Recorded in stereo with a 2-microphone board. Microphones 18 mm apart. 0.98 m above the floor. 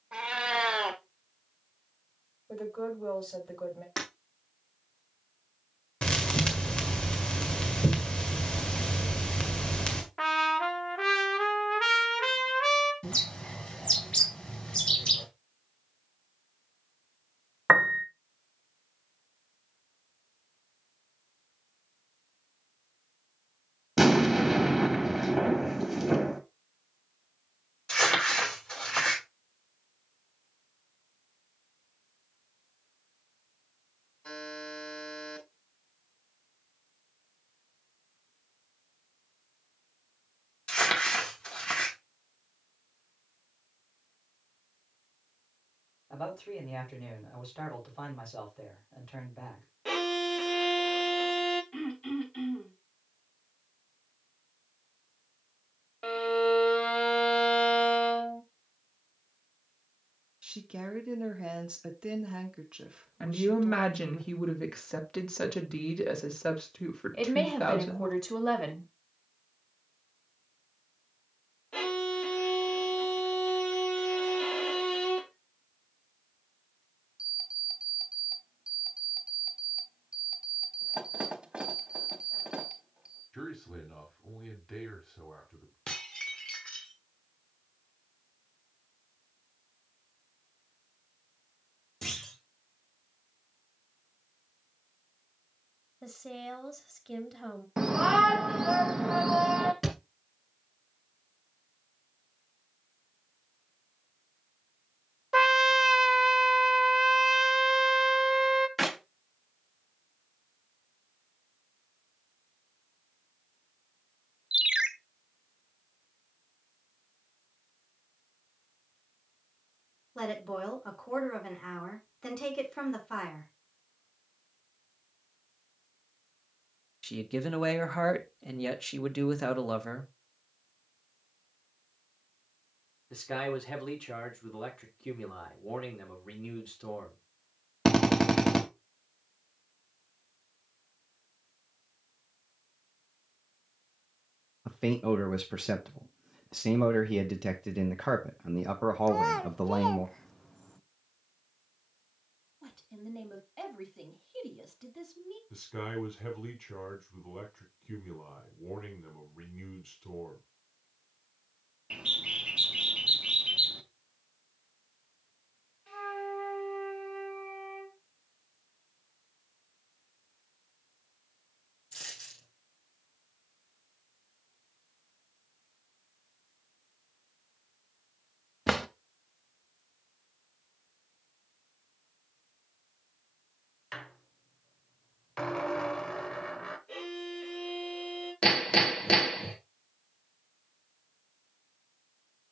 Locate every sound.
0.1 s a cat meowing: 45° right (ahead or behind), 1.4 m
2.5 s a woman speaking: 35° left (ahead or behind), 5.5 m
4.0 s breaking glass: 50° left (ahead or behind), 3 m
6.0 s a thud: 65° left (ahead or behind), 1.8 m
10.2 s a trumpet: 20° left (ahead or behind), 1.1 m
13.0 s a bird: 70° left (ahead or behind), 2 m
17.7 s a piano: 65° right (ahead or behind), 0.9 m
24.0 s an explosion: centre (ahead or behind), 1.4 m
27.9 s crumpling: 65° left (ahead or behind), 3.5 m
34.2 s a buzzer: 85° left, 6.5 m
40.7 s crumpling: 70° left (ahead or behind), 2 m
46.1 s a man speaking: 80° left, 5 m
49.9 s a violin: 5° left (ahead or behind), 0.8 m
51.7 s throat clearing: 80° left, 5 m
56.0 s a violin: 60° left (ahead or behind), 0.8 m
60.4 s a woman speaking: 60° right (ahead or behind), 1.0 m
63.2 s a woman speaking: 45° left (ahead or behind), 1.7 m
67.1 s a woman speaking: 25° left (ahead or behind), 2 m
71.7 s a violin: 85° left, 1.5 m
77.2 s an alarm clock: 60° right (ahead or behind), 1.2 m
83.3 s a man speaking: 30° left (ahead or behind), 3 m
85.9 s dishes clattering: 60° left (ahead or behind), 2 m
92.0 s a clunk: 45° left (ahead or behind), 2.5 m
96.0 s a woman speaking: 20° left (ahead or behind), 1.9 m
97.8 s a shout: 25° right (ahead or behind), 0.6 m
99.8 s a thud: centre (ahead or behind), 1.8 m
105.3 s a trumpet: 15° right (ahead or behind), 0.5 m
108.8 s a clap: 5° left (ahead or behind), 0.9 m
114.5 s a ringtone: 45° right (ahead or behind), 0.9 m
120.2 s a woman speaking: 40° left (ahead or behind), 3.5 m
127.0 s a man speaking: 15° left (ahead or behind), 1.1 m
133.1 s a man speaking: 75° left (ahead or behind), 2.5 m
137.8 s a drill: 40° left (ahead or behind), 1.1 m
144.7 s a man speaking: 20° right (ahead or behind), 0.7 m
149.1 s a child speaking: 15° left (ahead or behind), 0.6 m
152.6 s a woman speaking: 10° left (ahead or behind), 2.5 m
155.5 s a man speaking: 35° left (ahead or behind), 3.5 m
161.9 s a bird: 60° right (ahead or behind), 0.6 m
165.9 s a flute: 80° left, 4 m
171.9 s a dropped coin: 70° left (ahead or behind), 5 m
178.7 s a drawer: 15° left (ahead or behind), 0.7 m
183.9 s a squeak: 35° left (ahead or behind), 0.9 m
186.9 s a violin: 80° left, 6 m
188.4 s hammering: 70° left (ahead or behind), 1.6 m